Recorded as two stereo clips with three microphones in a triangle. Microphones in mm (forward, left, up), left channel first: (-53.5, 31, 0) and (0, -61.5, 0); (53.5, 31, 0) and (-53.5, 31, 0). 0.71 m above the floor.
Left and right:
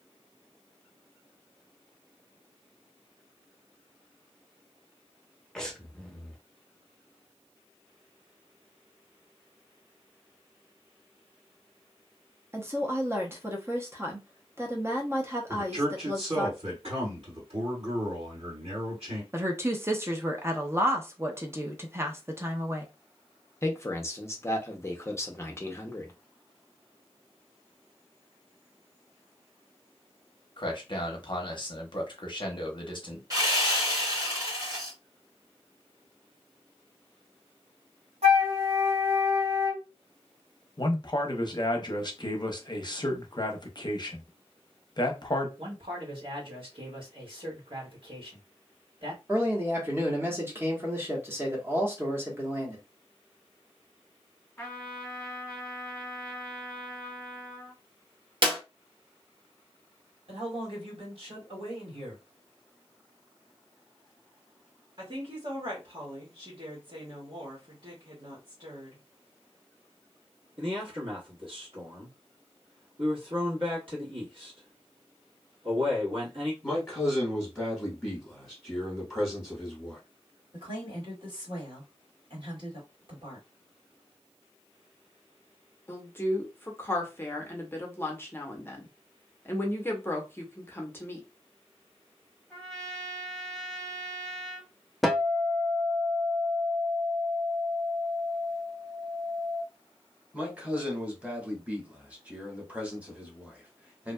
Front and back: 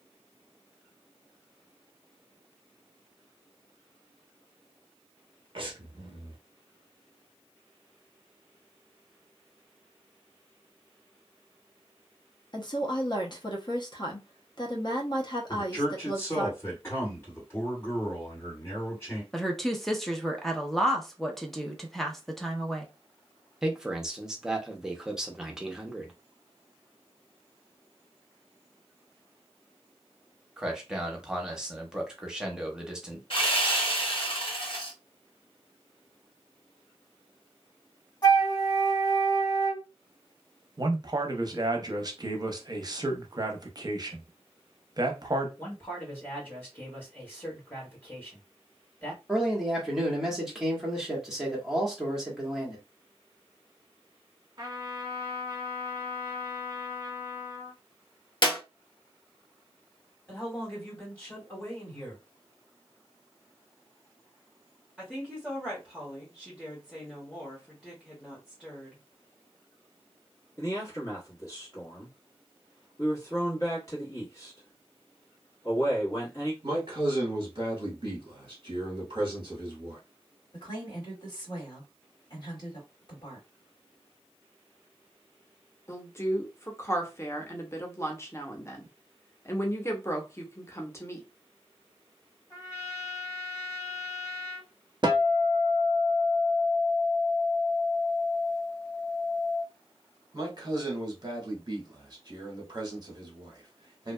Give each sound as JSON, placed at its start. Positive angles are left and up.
{"t": 5.5, "sound": "breathing", "azimuth_deg": -160, "distance_m": 0.6}
{"t": 12.5, "sound": "a woman speaking", "azimuth_deg": -5, "distance_m": 0.6}
{"t": 15.5, "sound": "a man speaking", "azimuth_deg": -65, "distance_m": 2.0}
{"t": 19.3, "sound": "a woman speaking", "azimuth_deg": -80, "distance_m": 0.5}
{"t": 23.6, "sound": "a man speaking", "azimuth_deg": 100, "distance_m": 0.5}
{"t": 30.6, "sound": "a man speaking", "azimuth_deg": 100, "distance_m": 0.8}
{"t": 33.3, "sound": "sawing", "azimuth_deg": -15, "distance_m": 1.3}
{"t": 38.2, "sound": "a flute", "azimuth_deg": -50, "distance_m": 1.7}
{"t": 40.8, "sound": "a man speaking", "azimuth_deg": 145, "distance_m": 0.6}
{"t": 45.6, "sound": "a man speaking", "azimuth_deg": -65, "distance_m": 1.4}
{"t": 49.3, "sound": "a man speaking", "azimuth_deg": -100, "distance_m": 1.1}
{"t": 54.6, "sound": "a trumpet", "azimuth_deg": 180, "distance_m": 1.1}
{"t": 58.4, "sound": "a clap", "azimuth_deg": -35, "distance_m": 1.2}
{"t": 60.3, "sound": "a man speaking", "azimuth_deg": -65, "distance_m": 1.9}
{"t": 65.0, "sound": "a woman speaking", "azimuth_deg": -80, "distance_m": 1.1}
{"t": 70.6, "sound": "a man speaking", "azimuth_deg": -50, "distance_m": 1.4}
{"t": 76.6, "sound": "a man speaking", "azimuth_deg": -160, "distance_m": 1.1}
{"t": 80.5, "sound": "a woman speaking", "azimuth_deg": -35, "distance_m": 1.8}
{"t": 85.9, "sound": "a woman speaking", "azimuth_deg": 55, "distance_m": 0.7}
{"t": 92.5, "sound": "a trumpet", "azimuth_deg": 35, "distance_m": 1.2}
{"t": 95.0, "sound": "a guitar", "azimuth_deg": -150, "distance_m": 0.5}
{"t": 100.3, "sound": "a man speaking", "azimuth_deg": -135, "distance_m": 1.1}